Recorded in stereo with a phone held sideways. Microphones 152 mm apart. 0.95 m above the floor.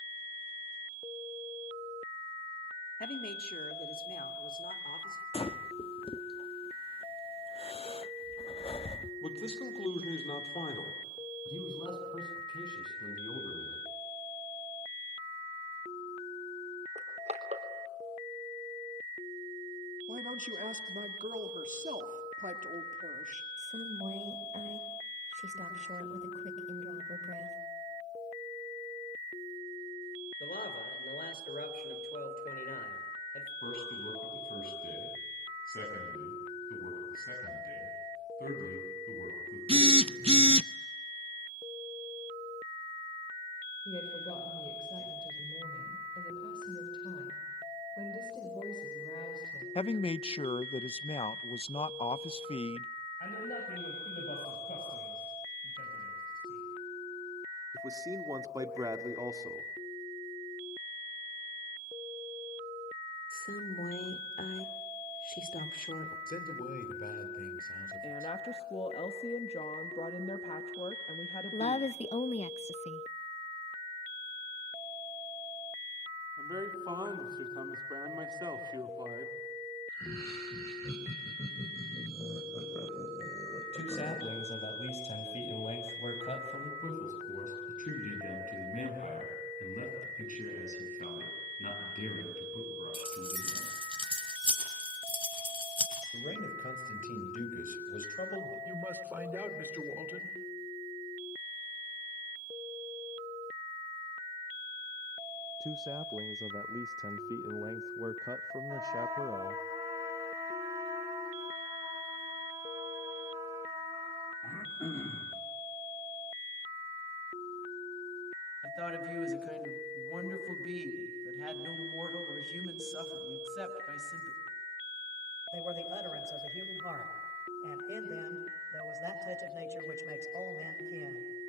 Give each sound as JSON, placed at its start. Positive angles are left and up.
{"t": 3.0, "sound": "a man speaking", "side_deg": 75, "distance_m": 2.0}
{"t": 5.3, "sound": "breathing", "side_deg": 40, "distance_m": 0.7}
{"t": 9.2, "sound": "a man speaking", "side_deg": 40, "distance_m": 3.5}
{"t": 11.4, "sound": "a man speaking", "side_deg": 30, "distance_m": 7.0}
{"t": 16.9, "sound": "crushing", "side_deg": -45, "distance_m": 3.0}
{"t": 20.1, "sound": "a woman speaking", "side_deg": -55, "distance_m": 2.5}
{"t": 23.6, "sound": "a woman speaking", "side_deg": -50, "distance_m": 4.0}
{"t": 30.4, "sound": "a man speaking", "side_deg": 75, "distance_m": 3.5}
{"t": 33.6, "sound": "a man speaking", "side_deg": 85, "distance_m": 9.0}
{"t": 39.7, "sound": "a phone buzzing", "side_deg": -40, "distance_m": 0.5}
{"t": 43.9, "sound": "a woman speaking", "side_deg": 30, "distance_m": 5.0}
{"t": 49.8, "sound": "a man speaking", "side_deg": 40, "distance_m": 0.6}
{"t": 53.2, "sound": "a man speaking", "side_deg": 75, "distance_m": 6.0}
{"t": 57.7, "sound": "a man speaking", "side_deg": -25, "distance_m": 1.8}
{"t": 63.3, "sound": "a woman speaking", "side_deg": 70, "distance_m": 2.5}
{"t": 66.3, "sound": "a man speaking", "side_deg": 70, "distance_m": 3.0}
{"t": 68.0, "sound": "a woman speaking", "side_deg": 40, "distance_m": 1.4}
{"t": 71.5, "sound": "a woman speaking", "side_deg": 45, "distance_m": 0.5}
{"t": 76.4, "sound": "a man speaking", "side_deg": -30, "distance_m": 3.0}
{"t": 79.9, "sound": "laughter", "side_deg": 20, "distance_m": 3.5}
{"t": 83.7, "sound": "a man speaking", "side_deg": 45, "distance_m": 5.5}
{"t": 86.8, "sound": "a man speaking", "side_deg": 55, "distance_m": 8.5}
{"t": 92.9, "sound": "keys jangling", "side_deg": -35, "distance_m": 7.0}
{"t": 96.1, "sound": "a man speaking", "side_deg": 60, "distance_m": 4.5}
{"t": 98.7, "sound": "a man speaking", "side_deg": -10, "distance_m": 3.5}
{"t": 105.6, "sound": "a man speaking", "side_deg": -25, "distance_m": 0.5}
{"t": 108.7, "sound": "a trumpet", "side_deg": -20, "distance_m": 7.0}
{"t": 114.4, "sound": "throat clearing", "side_deg": 15, "distance_m": 2.5}
{"t": 118.6, "sound": "a woman speaking", "side_deg": 0, "distance_m": 6.0}
{"t": 125.5, "sound": "a man speaking", "side_deg": -20, "distance_m": 5.5}